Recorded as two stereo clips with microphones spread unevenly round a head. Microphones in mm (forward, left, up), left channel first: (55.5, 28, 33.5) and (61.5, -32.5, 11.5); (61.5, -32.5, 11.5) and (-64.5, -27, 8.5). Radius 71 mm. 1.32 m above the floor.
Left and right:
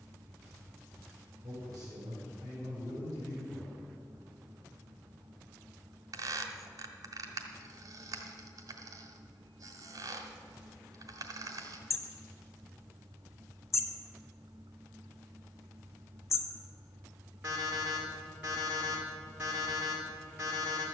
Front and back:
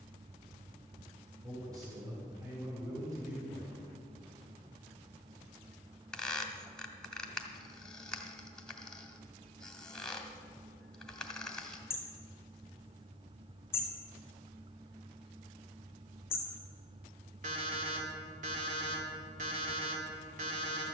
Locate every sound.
1.4 s a man speaking: 120° right, 4.5 m
6.1 s a squeak: 80° right, 1.4 m
11.9 s hammering: 70° left, 1.3 m
17.4 s an alarm clock: 165° right, 2.5 m